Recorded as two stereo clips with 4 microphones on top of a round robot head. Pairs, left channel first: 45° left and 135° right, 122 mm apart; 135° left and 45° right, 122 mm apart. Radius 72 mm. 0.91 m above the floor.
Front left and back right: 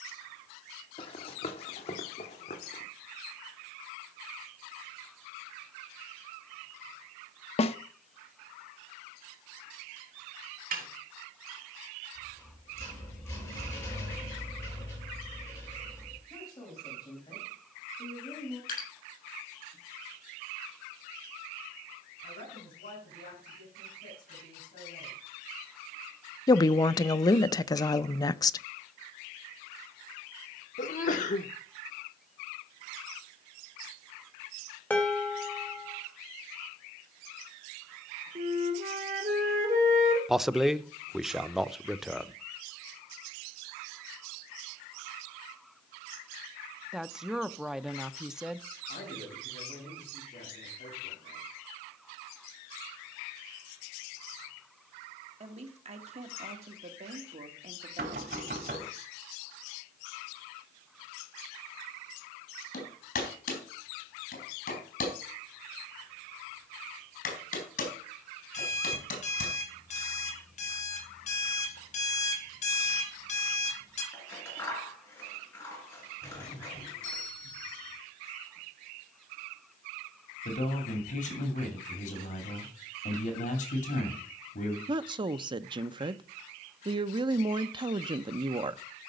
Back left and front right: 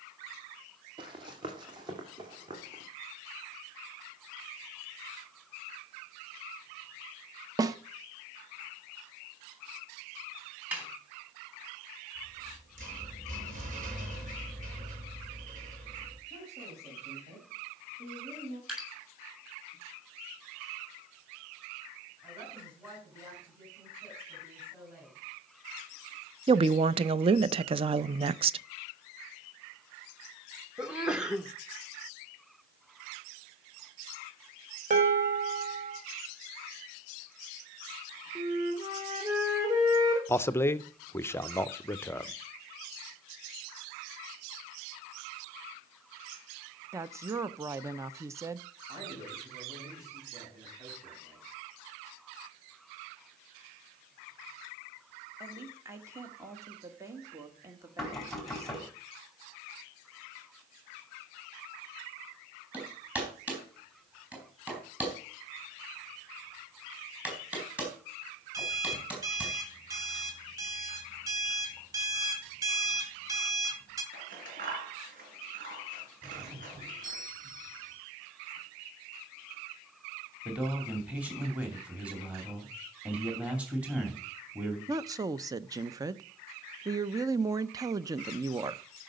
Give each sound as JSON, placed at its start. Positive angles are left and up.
{"t": 1.0, "sound": "running footsteps", "azimuth_deg": 0, "distance_m": 1.5}
{"t": 7.6, "sound": "a snare drum", "azimuth_deg": 15, "distance_m": 0.6}
{"t": 10.7, "sound": "a snare drum", "azimuth_deg": -125, "distance_m": 3.5}
{"t": 12.2, "sound": "a rattle", "azimuth_deg": -25, "distance_m": 5.5}
{"t": 16.3, "sound": "a woman speaking", "azimuth_deg": -15, "distance_m": 4.5}
{"t": 18.7, "sound": "dripping", "azimuth_deg": 40, "distance_m": 7.5}
{"t": 22.2, "sound": "a woman speaking", "azimuth_deg": 25, "distance_m": 9.0}
{"t": 26.5, "sound": "a woman speaking", "azimuth_deg": -10, "distance_m": 0.5}
{"t": 30.8, "sound": "a sneeze", "azimuth_deg": 35, "distance_m": 0.7}
{"t": 34.9, "sound": "dishes clattering", "azimuth_deg": -30, "distance_m": 2.5}
{"t": 38.4, "sound": "a flute", "azimuth_deg": -110, "distance_m": 3.0}
{"t": 40.3, "sound": "a man speaking", "azimuth_deg": 145, "distance_m": 0.5}
{"t": 46.9, "sound": "a woman speaking", "azimuth_deg": -55, "distance_m": 0.6}
{"t": 48.9, "sound": "a man speaking", "azimuth_deg": 15, "distance_m": 9.0}
{"t": 55.4, "sound": "a woman speaking", "azimuth_deg": -110, "distance_m": 1.9}
{"t": 58.0, "sound": "knocking", "azimuth_deg": -135, "distance_m": 3.5}
{"t": 62.7, "sound": "hammering", "azimuth_deg": 35, "distance_m": 3.5}
{"t": 68.5, "sound": "an alarm clock", "azimuth_deg": 15, "distance_m": 2.5}
{"t": 74.1, "sound": "scissors", "azimuth_deg": -25, "distance_m": 3.5}
{"t": 76.2, "sound": "a doorbell", "azimuth_deg": 15, "distance_m": 9.5}
{"t": 80.5, "sound": "a man speaking", "azimuth_deg": 35, "distance_m": 2.5}
{"t": 84.9, "sound": "a woman speaking", "azimuth_deg": -100, "distance_m": 0.6}